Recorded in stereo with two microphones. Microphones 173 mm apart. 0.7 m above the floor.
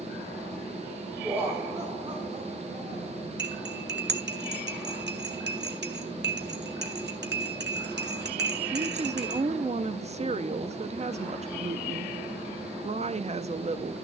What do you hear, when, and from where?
1.2 s laughter: 10° right (ahead or behind), 1.4 m; by 3.2 s 35° right (ahead or behind), 2.5 m
3.4 s cutlery clinking: 70° right (ahead or behind), 0.9 m
8.7 s a woman speaking: 35° right (ahead or behind), 0.6 m